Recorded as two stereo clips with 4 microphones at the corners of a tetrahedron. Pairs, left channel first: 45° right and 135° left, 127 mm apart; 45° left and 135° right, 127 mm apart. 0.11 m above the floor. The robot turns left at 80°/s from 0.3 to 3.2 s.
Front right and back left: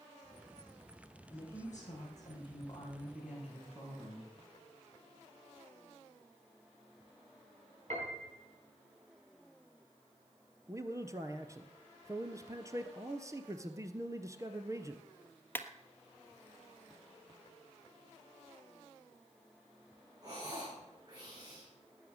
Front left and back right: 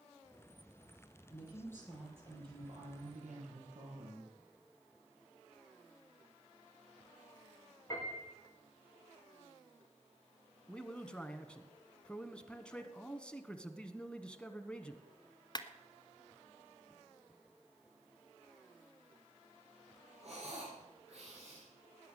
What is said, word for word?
Looking at starts at New Ireland again with following. We will try action, for we must penetrate all secrets of these newly discovered regions.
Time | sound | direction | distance
1.3 | a woman speaking | 5° left | 5.5 m
7.9 | a piano | 105° left | 6 m
10.7 | a man speaking | 120° left | 1.2 m
15.6 | a clap | 15° left | 1.1 m
20.2 | breathing | 165° right | 6 m